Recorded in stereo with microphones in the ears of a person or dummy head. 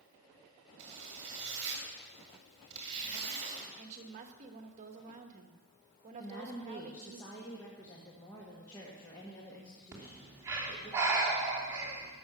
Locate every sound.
0.8 s a zipper: 35° right (ahead or behind), 3 m
3.8 s a woman speaking: 40° right (ahead or behind), 1.4 m
6.2 s a woman speaking: 15° left (ahead or behind), 1.9 m
9.9 s breathing: 15° right (ahead or behind), 3 m